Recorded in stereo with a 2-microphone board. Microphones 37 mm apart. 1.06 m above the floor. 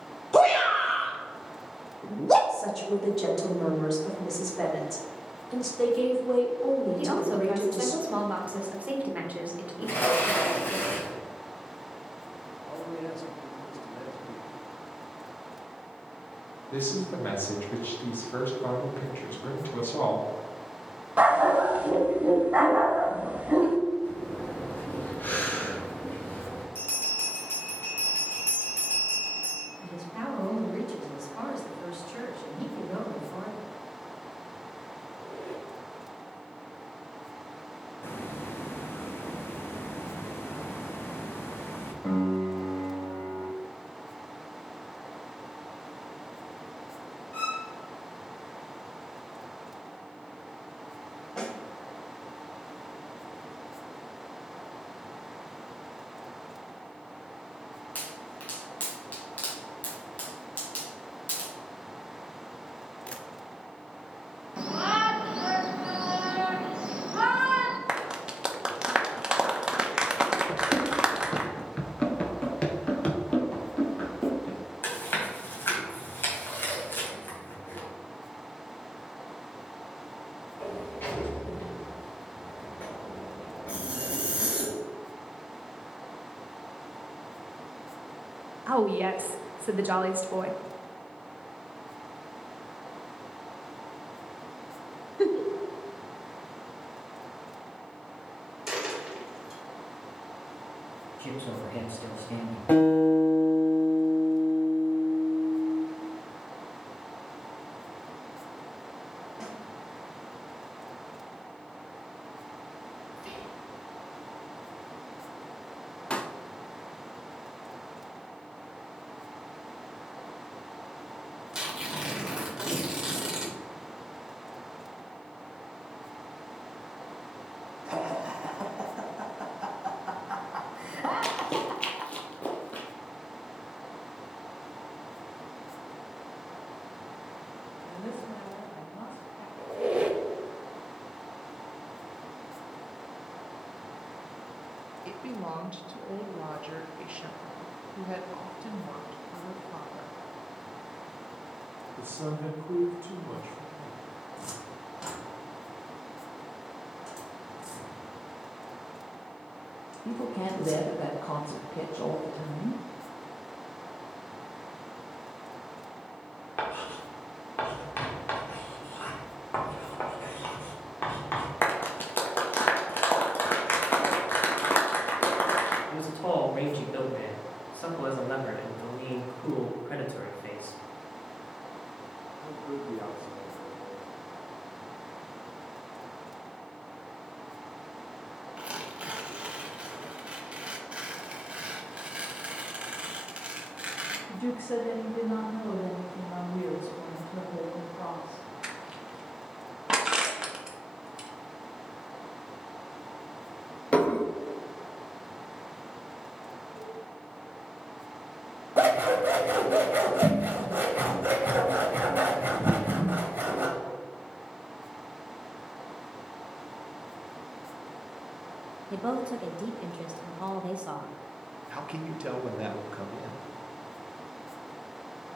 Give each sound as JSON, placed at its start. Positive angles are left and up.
{"t": 0.3, "sound": "a shout", "side_deg": 15, "distance_m": 0.9}
{"t": 2.5, "sound": "a woman speaking", "side_deg": 5, "distance_m": 2.5}
{"t": 7.0, "sound": "a woman speaking", "side_deg": -40, "distance_m": 1.4}
{"t": 9.8, "sound": "a sliding door", "side_deg": 60, "distance_m": 2.0}
{"t": 12.6, "sound": "a man speaking", "side_deg": 5, "distance_m": 1.4}
{"t": 16.7, "sound": "a man speaking", "side_deg": 60, "distance_m": 1.9}
{"t": 21.2, "sound": "a dog barking", "side_deg": -40, "distance_m": 1.1}
{"t": 24.0, "sound": "breathing", "side_deg": 55, "distance_m": 1.5}
{"t": 26.8, "sound": "a bell", "side_deg": 75, "distance_m": 3.0}
{"t": 29.8, "sound": "a woman speaking", "side_deg": 0, "distance_m": 3.0}
{"t": 35.0, "sound": "a squeak", "side_deg": 30, "distance_m": 1.1}
{"t": 38.0, "sound": "a hiss", "side_deg": 80, "distance_m": 0.9}
{"t": 42.0, "sound": "a piano", "side_deg": 70, "distance_m": 1.9}
{"t": 47.3, "sound": "a violin", "side_deg": 50, "distance_m": 3.0}
{"t": 51.4, "sound": "a snare drum", "side_deg": 15, "distance_m": 1.4}
{"t": 58.0, "sound": "a pop", "side_deg": 45, "distance_m": 2.5}
{"t": 63.1, "sound": "a camera shutter", "side_deg": 30, "distance_m": 0.8}
{"t": 64.6, "sound": "a shout", "side_deg": -25, "distance_m": 1.0}
{"t": 67.9, "sound": "a clap", "side_deg": -25, "distance_m": 0.8}
{"t": 70.5, "sound": "running footsteps", "side_deg": 0, "distance_m": 1.2}
{"t": 74.8, "sound": "chewing", "side_deg": 65, "distance_m": 2.0}
{"t": 80.6, "sound": "a sliding door", "side_deg": 55, "distance_m": 2.5}
{"t": 83.7, "sound": "a zipper", "side_deg": -30, "distance_m": 2.5}
{"t": 88.7, "sound": "a woman speaking", "side_deg": -50, "distance_m": 0.8}
{"t": 95.2, "sound": "a giggle", "side_deg": 30, "distance_m": 0.7}
{"t": 98.7, "sound": "a dropped coin", "side_deg": -10, "distance_m": 3.0}
{"t": 101.2, "sound": "a man speaking", "side_deg": 65, "distance_m": 2.0}
{"t": 102.7, "sound": "a guitar", "side_deg": 50, "distance_m": 1.7}
{"t": 109.4, "sound": "a snare drum", "side_deg": -5, "distance_m": 1.6}
{"t": 113.2, "sound": "whispering", "side_deg": -10, "distance_m": 2.0}
{"t": 116.1, "sound": "a pop", "side_deg": 25, "distance_m": 0.6}
{"t": 121.5, "sound": "tearing paper", "side_deg": -15, "distance_m": 2.5}
{"t": 127.8, "sound": "laughter", "side_deg": -25, "distance_m": 1.3}
{"t": 131.2, "sound": "running footsteps", "side_deg": 10, "distance_m": 1.1}
{"t": 137.8, "sound": "a woman speaking", "side_deg": 55, "distance_m": 1.7}
{"t": 139.6, "sound": "a squeak", "side_deg": -30, "distance_m": 1.0}
{"t": 145.1, "sound": "a woman speaking", "side_deg": -25, "distance_m": 0.8}
{"t": 152.0, "sound": "a woman speaking", "side_deg": -65, "distance_m": 1.0}
{"t": 154.4, "sound": "a cupboard door", "side_deg": -10, "distance_m": 1.8}
{"t": 160.1, "sound": "a woman speaking", "side_deg": 80, "distance_m": 0.8}
{"t": 166.6, "sound": "writing", "side_deg": 65, "distance_m": 1.5}
{"t": 171.6, "sound": "a clap", "side_deg": 65, "distance_m": 1.2}
{"t": 175.9, "sound": "a man speaking", "side_deg": 50, "distance_m": 1.9}
{"t": 182.4, "sound": "a man speaking", "side_deg": -30, "distance_m": 1.2}
{"t": 188.6, "sound": "tearing paper", "side_deg": -30, "distance_m": 1.0}
{"t": 194.3, "sound": "a woman speaking", "side_deg": 75, "distance_m": 1.1}
{"t": 198.6, "sound": "crushing", "side_deg": -15, "distance_m": 1.3}
{"t": 203.9, "sound": "dishes clattering", "side_deg": 35, "distance_m": 0.9}
{"t": 206.8, "sound": "a cowbell", "side_deg": 75, "distance_m": 1.7}
{"t": 208.8, "sound": "scissors", "side_deg": -60, "distance_m": 1.3}
{"t": 212.7, "sound": "an explosion", "side_deg": -30, "distance_m": 0.6}
{"t": 218.9, "sound": "a woman speaking", "side_deg": -25, "distance_m": 0.9}
{"t": 221.7, "sound": "a man speaking", "side_deg": -25, "distance_m": 0.8}